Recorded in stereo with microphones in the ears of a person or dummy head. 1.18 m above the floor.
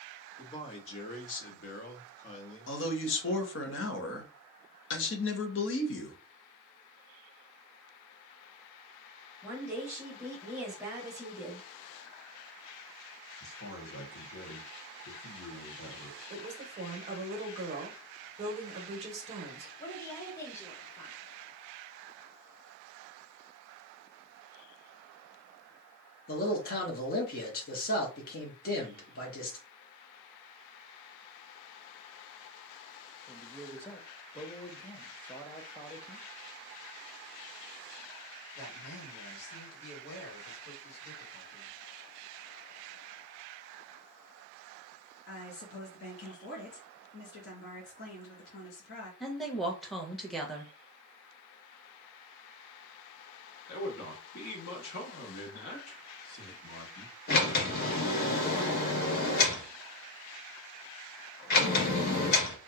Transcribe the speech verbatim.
Goodbye, Jerry, said Beryl kindly. Although you swore for an hour, I should never believe you. One day she beat me as bad as he did. As far as I could go, the figure was that way. It was the form of a little girl building a bridge of stones. What are the other things you want to find? The little town of Olympia to the south became dimmed by distance. When the year was up, Bobo again sought out Father Time. That man there seemed to be aware of his sister's difficulty. I suppose the bank can afford it, Mister Dunbar exclaimed with a tone of surprise. And they walked home together. There would not be much harm in that, said Martin.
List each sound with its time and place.
0.4 s a man speaking: 25° left (ahead or behind), 0.9 m; by 2.8 s 35° left (ahead or behind), 1.2 m
2.7 s a man speaking: 60° left (ahead or behind), 0.8 m
9.4 s a woman speaking: 5° right (ahead or behind), 1.1 m
13.4 s a man speaking: 55° left (ahead or behind), 1.3 m
16.3 s a woman speaking: 35° right (ahead or behind), 1.0 m
19.8 s a woman speaking: 15° left (ahead or behind), 1.0 m
26.3 s a man speaking: 45° left (ahead or behind), 0.9 m
33.3 s a man speaking: 10° left (ahead or behind), 0.6 m
38.5 s a man speaking: 65° left (ahead or behind), 1.5 m
45.3 s a woman speaking: 55° left (ahead or behind), 0.9 m
49.2 s a woman speaking: centre (ahead or behind), 0.7 m
53.7 s a man speaking: 55° left (ahead or behind), 1.2 m
57.3 s a sliding door: 45° left (ahead or behind), 1.2 m